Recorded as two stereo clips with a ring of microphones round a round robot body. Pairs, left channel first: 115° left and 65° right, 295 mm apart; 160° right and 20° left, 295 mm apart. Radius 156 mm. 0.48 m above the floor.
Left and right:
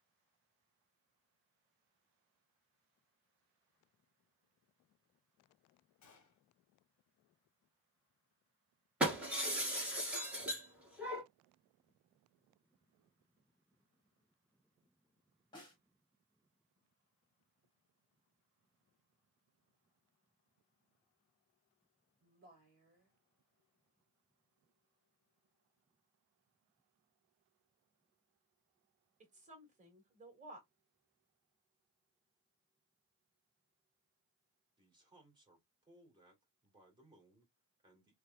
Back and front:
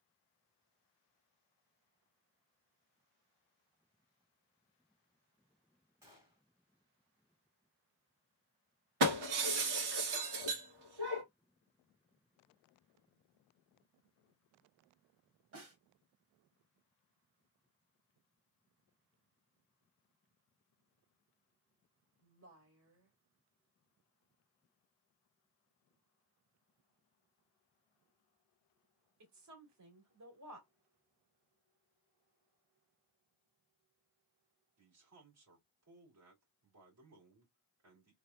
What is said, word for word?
Liar. It's something that what? These humps are pulled at by the moon and the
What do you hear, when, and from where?
6.0 s a gunshot: 100° left, 1.5 m
9.0 s breaking glass: 20° left, 1.6 m
15.5 s a snare drum: 40° left, 2.0 m
22.2 s a woman speaking: 10° right, 2.5 m
29.2 s a woman speaking: straight ahead, 2 m
34.8 s a man speaking: 5° left, 2.5 m